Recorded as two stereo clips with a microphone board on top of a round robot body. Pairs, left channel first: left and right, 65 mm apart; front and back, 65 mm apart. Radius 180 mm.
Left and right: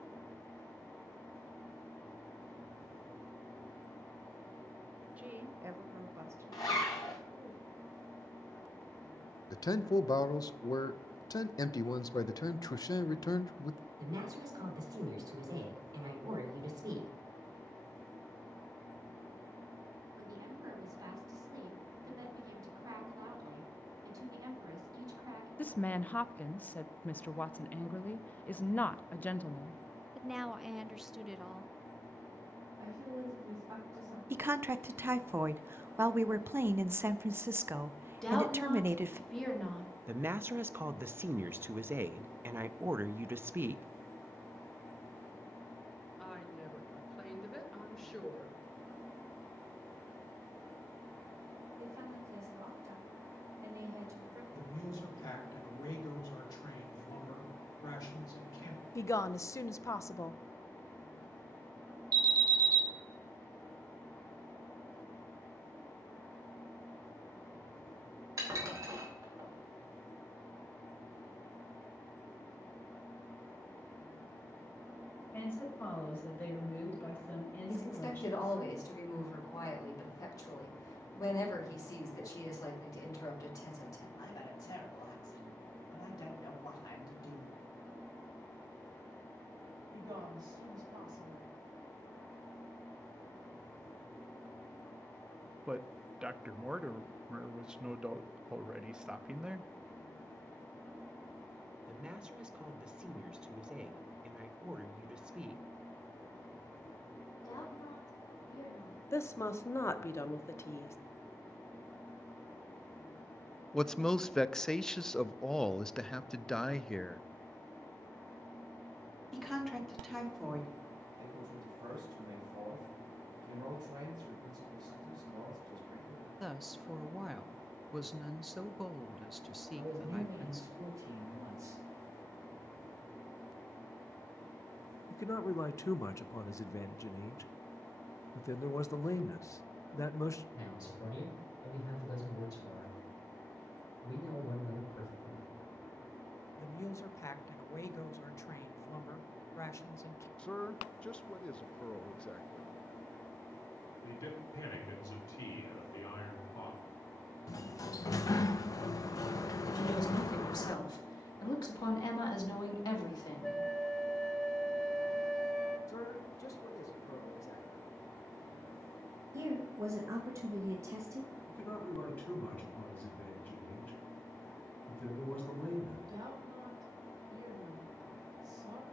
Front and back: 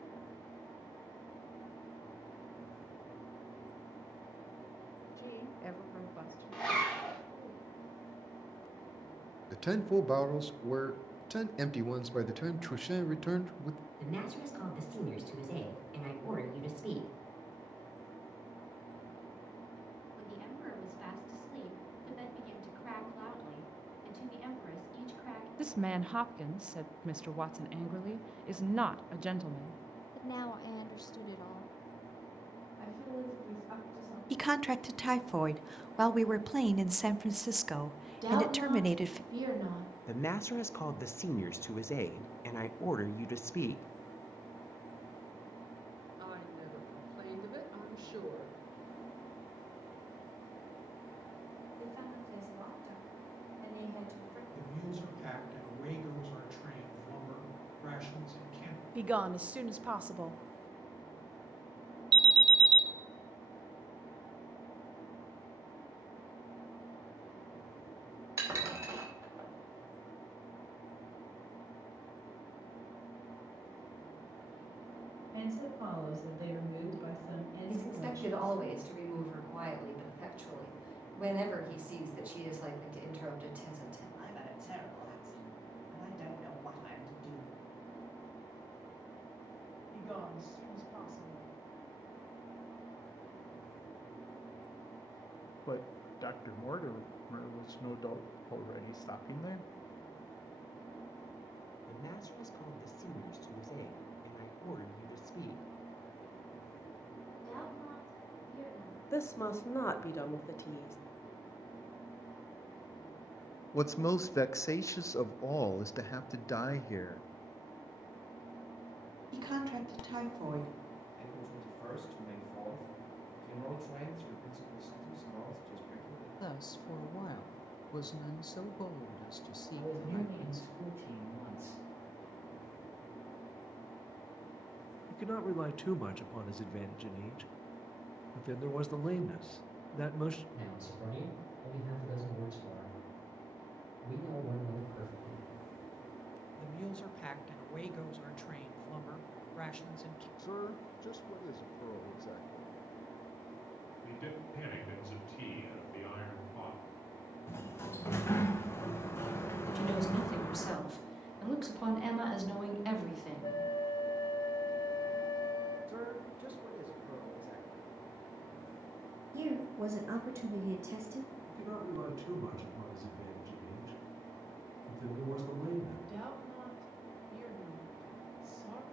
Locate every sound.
5.2 s a woman speaking: 25° right, 1.2 m; by 7.5 s 150° right, 2.5 m
6.5 s a zipper: 85° left, 0.6 m
9.5 s a man speaking: 95° left, 0.6 m
14.0 s a woman speaking: 100° right, 3 m
20.1 s a woman speaking: 100° right, 3 m
25.6 s a woman speaking: 125° left, 0.6 m
30.1 s a woman speaking: 5° right, 0.6 m
32.8 s a woman speaking: 120° right, 2.5 m
34.3 s a woman speaking: 95° right, 0.6 m
38.2 s a woman speaking: 170° left, 1.7 m
40.1 s a woman speaking: 40° right, 0.6 m
46.2 s a woman speaking: 175° left, 1.2 m
51.8 s a woman speaking: 130° right, 3 m
54.5 s a man speaking: 105° left, 3 m
59.0 s a woman speaking: 115° left, 0.6 m
62.1 s an alarm: 85° right, 2 m
68.4 s dishes clattering: 130° right, 2.5 m
75.3 s a woman speaking: 145° left, 3.5 m
77.7 s a woman speaking: 115° left, 3 m
84.2 s a man speaking: 100° left, 2.5 m
89.9 s a woman speaking: 100° right, 4.5 m
95.7 s a man speaking: 15° right, 0.5 m
101.9 s a woman speaking: 15° right, 0.9 m
107.4 s a woman speaking: 80° left, 2.0 m
109.1 s a woman speaking: 45° left, 1.0 m
113.7 s a man speaking: 10° left, 0.6 m
119.3 s a woman speaking: 175° left, 1.8 m
121.2 s a man speaking: 85° right, 4.5 m
126.4 s a woman speaking: straight ahead, 0.5 m
129.8 s a man speaking: 125° right, 3.5 m
135.1 s a man speaking: 80° left, 0.7 m
140.5 s a man speaking: 120° left, 3.5 m
146.6 s a man speaking: 75° left, 0.9 m
150.4 s a man speaking: 15° left, 0.6 m
154.0 s a man speaking: 75° left, 2 m
157.5 s a sliding door: 55° left, 0.5 m
159.8 s a woman speaking: 95° left, 2 m
163.4 s a flute: 10° left, 0.8 m
165.9 s a man speaking: 120° left, 1.8 m
169.3 s a woman speaking: 130° right, 1.2 m
171.5 s a man speaking: 150° left, 3.5 m
176.1 s a woman speaking: 95° right, 4 m